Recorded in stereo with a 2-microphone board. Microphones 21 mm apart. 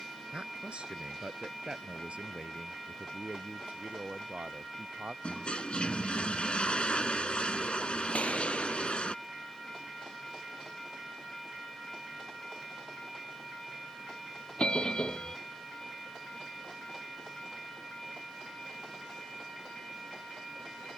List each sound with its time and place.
0.3 s a man speaking: 50° right (ahead or behind); by 5.1 s 70° right (ahead or behind)
5.2 s a toilet flushing: 55° left (ahead or behind)
8.2 s an explosion: 75° left (ahead or behind)
14.6 s a bell: 40° left (ahead or behind)